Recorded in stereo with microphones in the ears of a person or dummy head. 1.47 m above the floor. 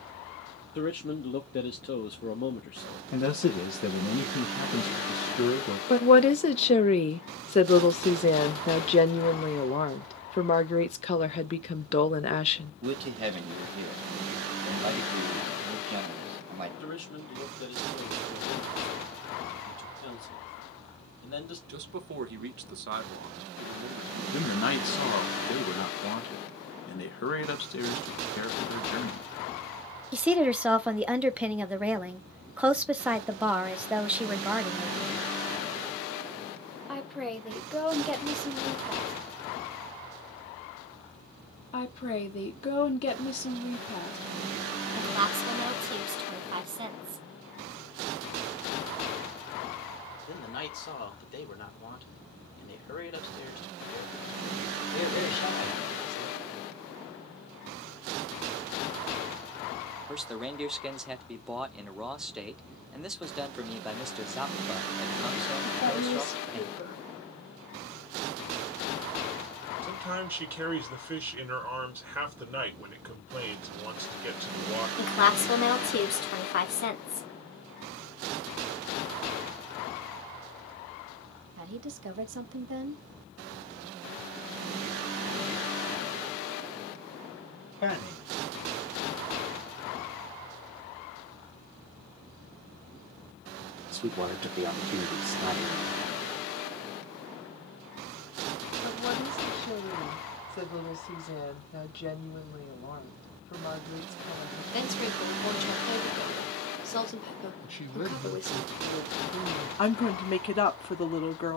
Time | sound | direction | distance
0.8 | a man speaking | 50° left (ahead or behind) | 0.5 m
3.1 | a man speaking | 65° left (ahead or behind) | 0.8 m
5.9 | a woman speaking | 35° left (ahead or behind) | 0.6 m
12.8 | a man speaking | 35° right (ahead or behind) | 1.2 m
16.8 | a man speaking | 85° left | 1.6 m
21.7 | a man speaking | 60° right (ahead or behind) | 0.7 m
24.3 | a man speaking | 70° left (ahead or behind) | 0.9 m
30.1 | a woman speaking | 10° right (ahead or behind) | 0.6 m
36.9 | a woman speaking | centre (ahead or behind) | 1.0 m
41.7 | a woman speaking | 35° left (ahead or behind) | 0.9 m
45.0 | a woman speaking | 30° right (ahead or behind) | 0.8 m
50.3 | a man speaking | 55° left (ahead or behind) | 1.5 m
54.9 | a man speaking | 65° left (ahead or behind) | 1.6 m
60.1 | a man speaking | centre (ahead or behind) | 0.5 m
65.6 | a woman speaking | 60° left (ahead or behind) | 1.8 m
69.8 | a man speaking | 15° right (ahead or behind) | 1.0 m
75.0 | a woman speaking | 60° left (ahead or behind) | 0.8 m
81.6 | a woman speaking | 75° right (ahead or behind) | 0.9 m
87.8 | a man speaking | 55° left (ahead or behind) | 1.8 m
93.9 | a man speaking | 30° right (ahead or behind) | 0.9 m
98.8 | a woman speaking | 55° left (ahead or behind) | 1.8 m
104.7 | a woman speaking | 50° left (ahead or behind) | 1.5 m
107.6 | a man speaking | 45° left (ahead or behind) | 1.0 m
109.8 | a woman speaking | 40° left (ahead or behind) | 0.6 m